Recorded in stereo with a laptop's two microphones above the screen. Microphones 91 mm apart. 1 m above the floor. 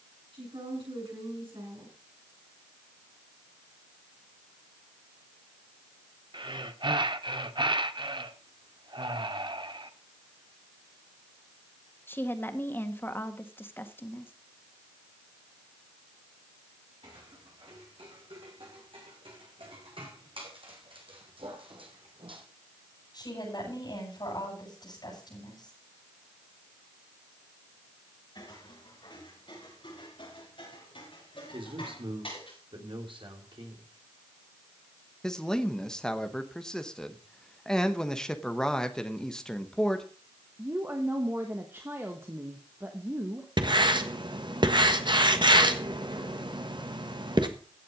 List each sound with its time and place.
0.3 s a woman speaking: 65° right (ahead or behind), 8.5 m
6.3 s breathing: 60° right (ahead or behind), 0.9 m
12.1 s a woman speaking: 20° left (ahead or behind), 1.7 m
17.0 s footsteps: 65° right (ahead or behind), 5 m
23.1 s a woman speaking: 50° left (ahead or behind), 8.5 m
28.4 s footsteps: 55° left (ahead or behind), 6 m; by 32.5 s 75° left (ahead or behind), 6.5 m
31.5 s a man speaking: 65° right (ahead or behind), 3.5 m
35.2 s a man speaking: 5° left (ahead or behind), 1.0 m
40.6 s a woman speaking: 25° right (ahead or behind), 1.2 m
43.6 s writing: 55° right (ahead or behind), 1.3 m